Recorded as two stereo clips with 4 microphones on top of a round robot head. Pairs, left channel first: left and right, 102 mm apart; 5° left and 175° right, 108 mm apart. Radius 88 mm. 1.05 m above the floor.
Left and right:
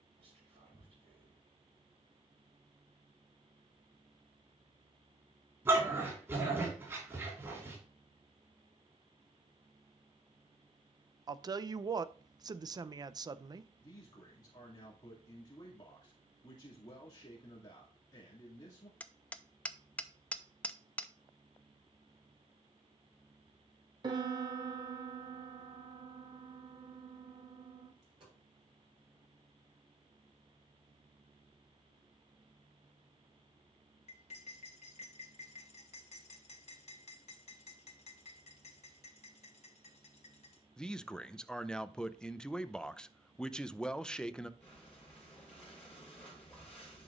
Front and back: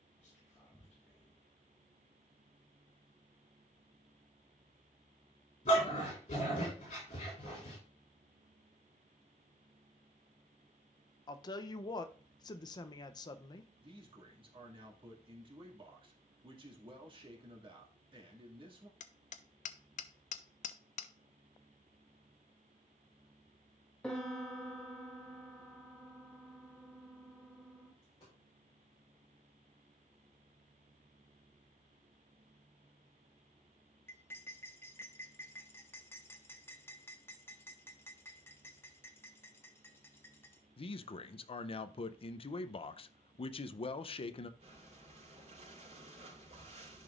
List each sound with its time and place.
0.2 s whispering: 75° right, 4.5 m
5.7 s a dog barking: 25° right, 5 m
11.3 s a woman speaking: 40° right, 0.6 m
13.8 s a man speaking: 145° left, 2 m
19.0 s hammering: 10° left, 0.5 m
24.0 s a piano: 75° right, 0.8 m
28.0 s a dropped coin: 55° right, 6 m
34.1 s cutlery clinking: 75° left, 1.1 m
40.8 s a man speaking: 10° left, 0.6 m
44.6 s breathing: 170° left, 3.5 m